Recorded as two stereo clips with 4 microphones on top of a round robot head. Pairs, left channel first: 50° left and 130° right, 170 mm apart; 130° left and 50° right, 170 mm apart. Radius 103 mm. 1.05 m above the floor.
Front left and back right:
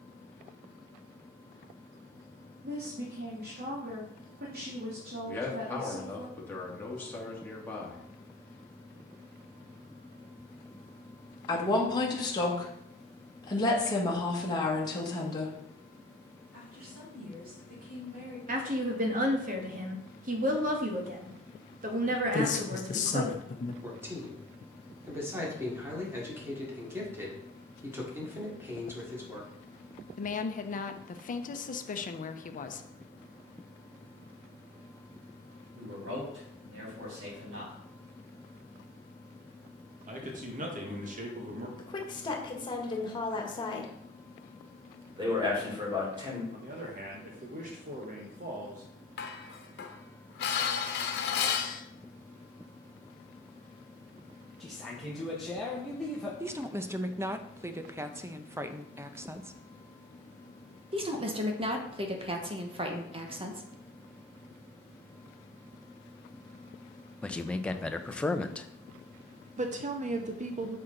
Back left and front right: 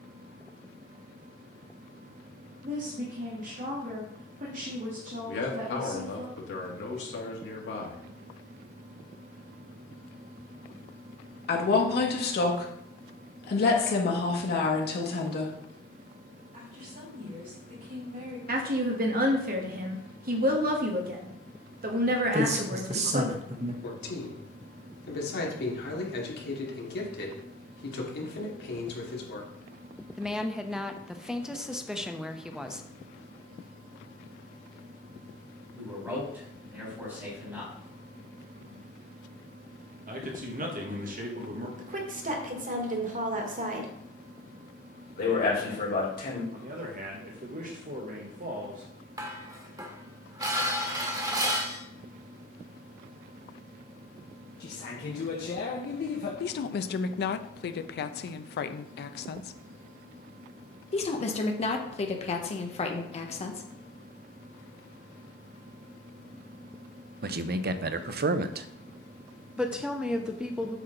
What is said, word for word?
This became stronger when she was told we have that power enough, but there are no stars nearby. Add one pint of stock and let simmer half an hour until tender. After some years, the king married. After you have been unfair to him, he will love you again, but will never this afterwards be son of fourteen. And besides being highly educated and gifted, he took infinite pains with his work. The man had not the faintest suspicion where he was. We were roped, therefore safe enough. I could see nothing in the shape of a merc. A quick step had sounded in the hall outside. They were absent for about ten. On the other hand, if the wished for rain falls, she sank into a chair and we leave her. Please don't, Mister McNutt, pleaded Patsy in frightened accents. Please don't, Mister McNutt, pleaded Patsy in frightened accents. But you may get better preferment. But tell me of the people who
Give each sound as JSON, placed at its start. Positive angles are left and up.
{"t": 2.6, "sound": "a woman speaking", "azimuth_deg": -95, "distance_m": 1.7}
{"t": 5.2, "sound": "a man speaking", "azimuth_deg": 130, "distance_m": 2.0}
{"t": 11.5, "sound": "a woman speaking", "azimuth_deg": 115, "distance_m": 1.7}
{"t": 16.5, "sound": "a woman speaking", "azimuth_deg": -90, "distance_m": 5.0}
{"t": 18.5, "sound": "a woman speaking", "azimuth_deg": -85, "distance_m": 1.6}
{"t": 22.3, "sound": "a man speaking", "azimuth_deg": 0, "distance_m": 0.8}
{"t": 23.8, "sound": "a man speaking", "azimuth_deg": 155, "distance_m": 2.5}
{"t": 30.2, "sound": "a woman speaking", "azimuth_deg": 35, "distance_m": 0.8}
{"t": 35.8, "sound": "a man speaking", "azimuth_deg": -130, "distance_m": 4.0}
{"t": 40.1, "sound": "a man speaking", "azimuth_deg": -90, "distance_m": 1.6}
{"t": 41.8, "sound": "a woman speaking", "azimuth_deg": -10, "distance_m": 1.7}
{"t": 45.2, "sound": "a man speaking", "azimuth_deg": 165, "distance_m": 3.5}
{"t": 46.5, "sound": "a man speaking", "azimuth_deg": -90, "distance_m": 1.1}
{"t": 49.2, "sound": "dishes clattering", "azimuth_deg": 20, "distance_m": 1.1}
{"t": 54.6, "sound": "a man speaking", "azimuth_deg": 140, "distance_m": 1.3}
{"t": 56.4, "sound": "a woman speaking", "azimuth_deg": 155, "distance_m": 0.6}
{"t": 60.9, "sound": "a woman speaking", "azimuth_deg": 175, "distance_m": 1.2}
{"t": 67.2, "sound": "a man speaking", "azimuth_deg": -35, "distance_m": 0.6}
{"t": 69.6, "sound": "a woman speaking", "azimuth_deg": -135, "distance_m": 0.7}